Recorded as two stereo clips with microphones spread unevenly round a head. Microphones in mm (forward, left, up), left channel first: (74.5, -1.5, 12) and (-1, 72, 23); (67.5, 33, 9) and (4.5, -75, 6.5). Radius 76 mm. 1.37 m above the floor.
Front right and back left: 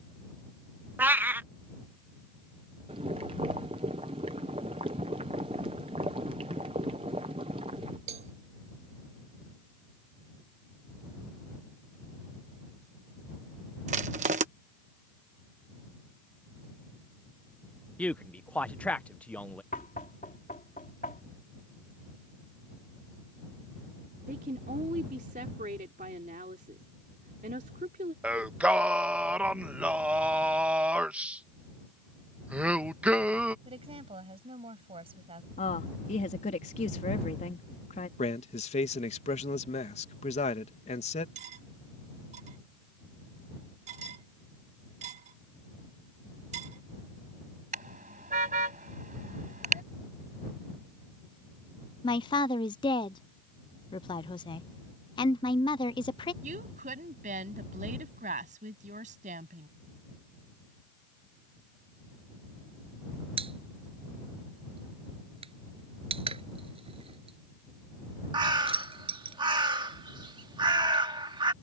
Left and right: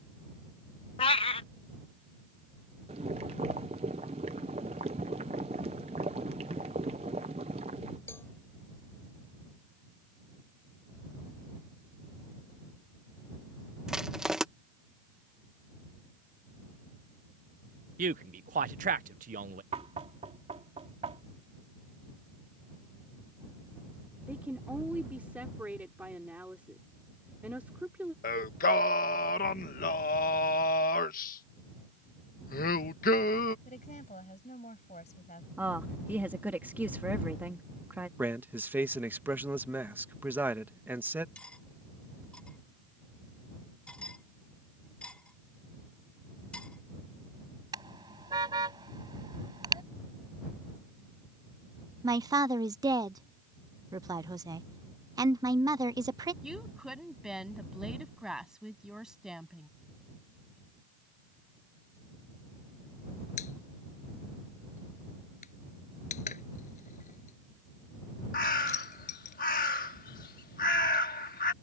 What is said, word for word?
You can be quite attractive to young ladies. They can only be separated by analysis. And a scrupulous... Oh God, I'm Lars! Helga! Good example has no more force without... Ah, he has a good excuse for everything, cried Brandt, his face an expressionless mask, presided, and said... My father is dead, replied Jose, and my mother is a prit... You couldn't bend a blade of grass with your stamping.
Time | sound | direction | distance
1.0 | a cat meowing | 80° left | ?
2.9 | boiling | 170° right | ?
8.1 | a cowbell | 135° left | ?
13.9 | crushing | 155° left | ?
18.0 | a man speaking | 120° right | ?
19.7 | knocking | 80° right | ?
24.3 | a woman speaking | 160° left | ?
28.2 | singing | 60° left | ?
33.6 | a woman speaking | 110° left | ?
35.6 | a woman speaking | 45° right | ?
38.2 | a man speaking | 45° right | ?
41.4 | cutlery clinking | 145° left | ?
47.7 | a car horn | 175° left | ?
52.0 | a man speaking | 65° right | ?
56.4 | a woman speaking | 155° left | ?
63.4 | a pop | 110° left | ?
68.3 | a bird | 95° left | ?